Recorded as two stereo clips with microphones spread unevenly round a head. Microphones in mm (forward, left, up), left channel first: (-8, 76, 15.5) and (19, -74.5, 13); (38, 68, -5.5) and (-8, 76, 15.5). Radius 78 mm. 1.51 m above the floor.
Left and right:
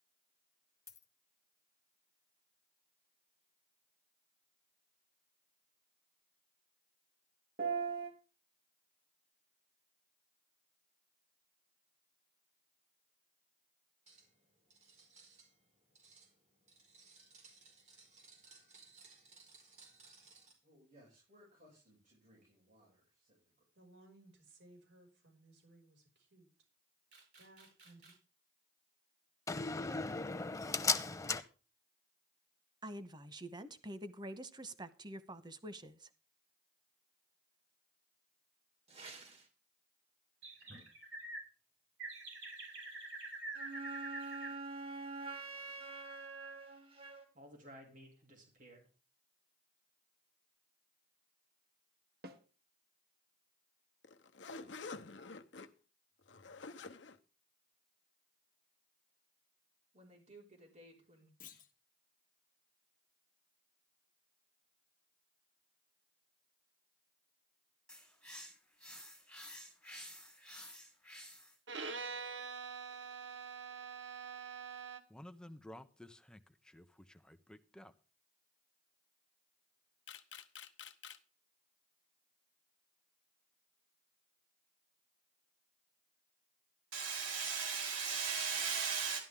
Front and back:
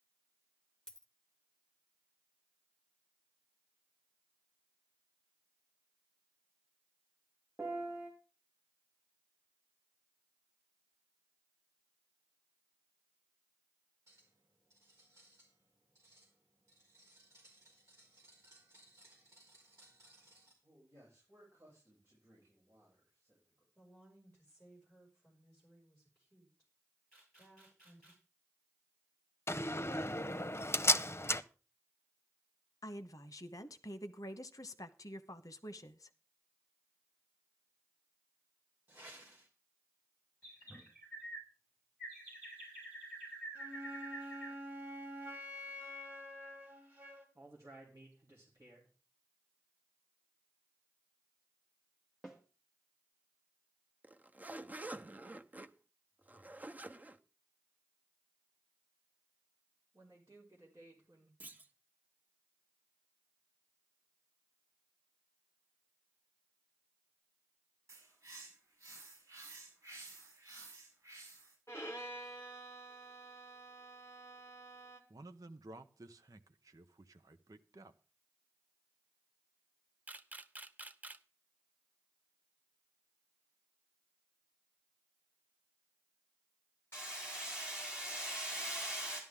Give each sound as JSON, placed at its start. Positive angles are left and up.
{"t": 0.9, "sound": "a dropped coin", "azimuth_deg": 120, "distance_m": 1.2}
{"t": 7.6, "sound": "a piano", "azimuth_deg": -115, "distance_m": 2.5}
{"t": 14.1, "sound": "a clink", "azimuth_deg": -130, "distance_m": 4.5}
{"t": 20.6, "sound": "a man speaking", "azimuth_deg": -125, "distance_m": 7.0}
{"t": 23.8, "sound": "a woman speaking", "azimuth_deg": -95, "distance_m": 5.5}
{"t": 27.1, "sound": "a camera shutter", "azimuth_deg": -100, "distance_m": 8.0}
{"t": 29.5, "sound": "a door slam", "azimuth_deg": 30, "distance_m": 0.8}
{"t": 32.8, "sound": "a woman speaking", "azimuth_deg": -15, "distance_m": 0.9}
{"t": 38.9, "sound": "a whoosh", "azimuth_deg": -135, "distance_m": 3.0}
{"t": 40.4, "sound": "a bird", "azimuth_deg": -100, "distance_m": 7.0}
{"t": 43.5, "sound": "a flute", "azimuth_deg": -135, "distance_m": 3.0}
{"t": 47.4, "sound": "a man speaking", "azimuth_deg": -125, "distance_m": 3.0}
{"t": 52.2, "sound": "a snare drum", "azimuth_deg": -105, "distance_m": 1.4}
{"t": 54.0, "sound": "a zipper", "azimuth_deg": 110, "distance_m": 0.9}
{"t": 59.9, "sound": "a woman speaking", "azimuth_deg": -130, "distance_m": 4.5}
{"t": 61.4, "sound": "a clunk", "azimuth_deg": 135, "distance_m": 1.2}
{"t": 67.9, "sound": "a bird", "azimuth_deg": -175, "distance_m": 6.5}
{"t": 71.7, "sound": "a violin", "azimuth_deg": -70, "distance_m": 1.2}
{"t": 75.1, "sound": "a man speaking", "azimuth_deg": -175, "distance_m": 0.9}
{"t": 80.1, "sound": "a camera shutter", "azimuth_deg": 110, "distance_m": 1.0}
{"t": 86.9, "sound": "hammering", "azimuth_deg": -85, "distance_m": 3.5}